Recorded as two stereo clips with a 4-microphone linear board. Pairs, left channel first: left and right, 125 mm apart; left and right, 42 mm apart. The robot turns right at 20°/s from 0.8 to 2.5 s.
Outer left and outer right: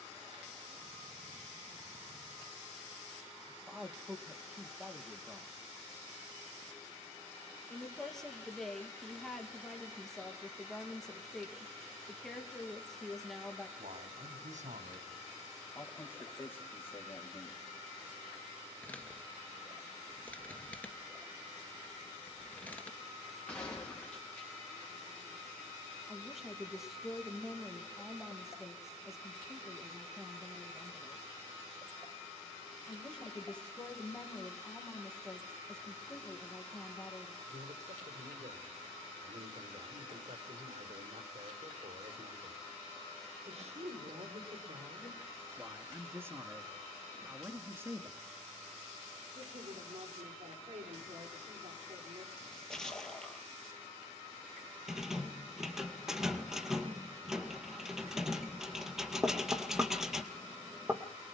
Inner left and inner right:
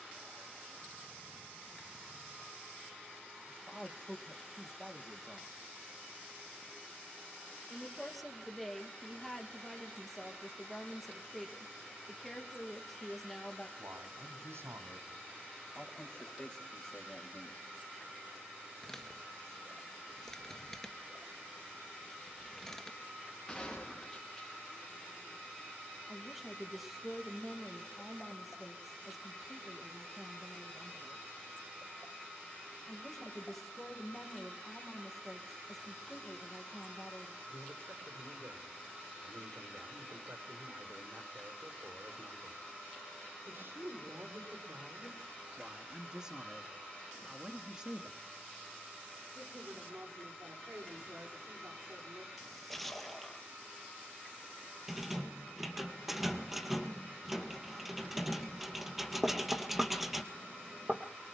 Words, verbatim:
Oh, okay. Jeez, that was your dog. In the course of the day, he had provided himself with the garments of a trader, the character which he was now about. Why? What did he tell her? Why can't you basically say that again? I wish I could destroy the memory of all my mistakes as completely as I can the little envelope. I wish I could destroy the memory of all my mistakes as completely as I can that old. Di ba sa pagbibigan? Ano yung tandaan? Pagkatuhin na doon na pwede ko or bibigyan. Did you love the dog? Why, I'm dishonored. Now, why did you say that? You couldn't have loved me if I prayed until I received that coordination.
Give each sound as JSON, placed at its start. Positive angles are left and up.
{"t": 3.5, "sound": "a man speaking", "side_deg": -5, "distance_m": 3.0}
{"t": 7.7, "sound": "a woman speaking", "side_deg": 5, "distance_m": 3.0}
{"t": 13.8, "sound": "a man speaking", "side_deg": -75, "distance_m": 4.5}
{"t": 15.8, "sound": "a man speaking", "side_deg": 15, "distance_m": 7.0}
{"t": 18.8, "sound": "a man speaking", "side_deg": 15, "distance_m": 1.7}
{"t": 23.5, "sound": "a gunshot", "side_deg": 10, "distance_m": 7.5}
{"t": 26.1, "sound": "a woman speaking", "side_deg": -5, "distance_m": 3.5}
{"t": 32.9, "sound": "a woman speaking", "side_deg": 10, "distance_m": 7.0}
{"t": 37.5, "sound": "a man speaking", "side_deg": -70, "distance_m": 4.5}
{"t": 43.5, "sound": "a woman speaking", "side_deg": -65, "distance_m": 4.5}
{"t": 45.6, "sound": "a man speaking", "side_deg": -20, "distance_m": 1.3}
{"t": 49.4, "sound": "a woman speaking", "side_deg": -60, "distance_m": 9.0}
{"t": 52.4, "sound": "a splash", "side_deg": 5, "distance_m": 2.5}
{"t": 54.9, "sound": "a rattle", "side_deg": -5, "distance_m": 1.9}
{"t": 59.2, "sound": "knocking", "side_deg": -15, "distance_m": 1.6}